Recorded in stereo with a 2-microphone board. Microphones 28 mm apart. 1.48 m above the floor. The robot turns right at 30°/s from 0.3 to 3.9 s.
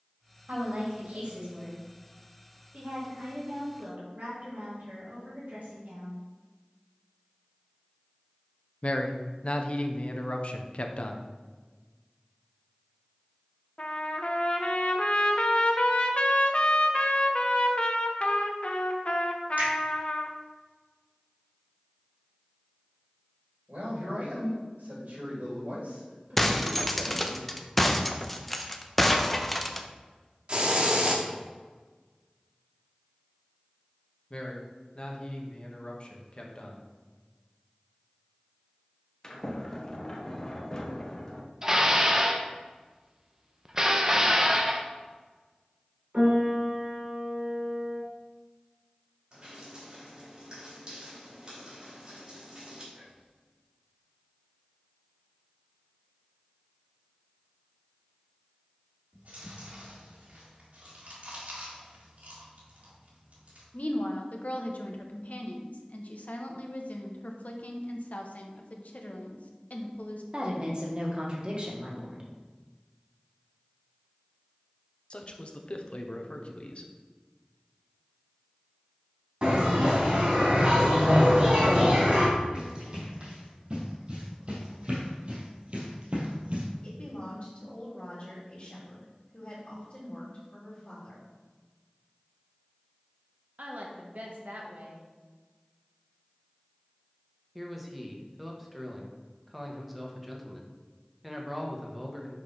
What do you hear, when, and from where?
0.5 s a woman speaking: 85° right, 2.5 m; by 1.8 s 45° right, 2.5 m
2.7 s a woman speaking: 120° right, 2 m; by 6.2 s 85° right, 2 m
8.8 s a man speaking: 40° left (ahead or behind), 0.7 m
13.8 s a trumpet: 50° left (ahead or behind), 0.8 m
19.6 s a finger snap: 80° right, 3 m
23.7 s a man speaking: 80° right, 3.5 m
26.4 s breaking glass: 5° left (ahead or behind), 0.6 m
30.5 s a hiss: 40° right (ahead or behind), 1.2 m
34.3 s a man speaking: 40° left (ahead or behind), 1.2 m
39.2 s a sliding door: 20° left (ahead or behind), 1.0 m
41.6 s dishes clattering: 20° right (ahead or behind), 0.6 m
46.1 s a piano: 60° right (ahead or behind), 3 m
49.3 s dripping: 30° right (ahead or behind), 3.5 m
52.9 s whispering: 60° right (ahead or behind), 2 m
59.1 s chewing: 65° right (ahead or behind), 2 m
63.7 s a woman speaking: 65° left (ahead or behind), 1.0 m
70.3 s a woman speaking: 40° right (ahead or behind), 1.6 m
75.1 s a man speaking: 40° left (ahead or behind), 0.9 m
79.4 s a bell: 35° right (ahead or behind), 2.5 m
82.5 s running footsteps: 35° right (ahead or behind), 3.5 m; by 86.6 s 45° right (ahead or behind), 2 m
86.8 s a woman speaking: 55° left (ahead or behind), 2 m
93.6 s a woman speaking: 75° right (ahead or behind), 1.2 m
97.5 s a man speaking: 5° right (ahead or behind), 1.2 m